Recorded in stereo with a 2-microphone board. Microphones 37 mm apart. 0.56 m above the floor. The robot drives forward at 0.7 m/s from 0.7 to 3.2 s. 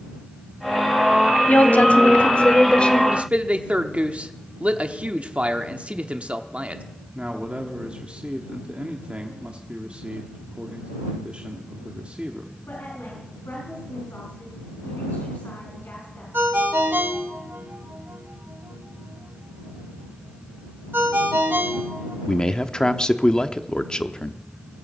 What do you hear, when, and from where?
1.5 s a woman speaking: 45° left (ahead or behind), 1.3 m; by 3.0 s 25° left (ahead or behind), 2.0 m
3.1 s a man speaking: 35° right (ahead or behind), 0.9 m
7.2 s a man speaking: 30° right (ahead or behind), 1.4 m
12.7 s a woman speaking: 80° left, 6 m
16.3 s a ringtone: 70° right (ahead or behind), 1.9 m
22.3 s a man speaking: 20° left (ahead or behind), 0.8 m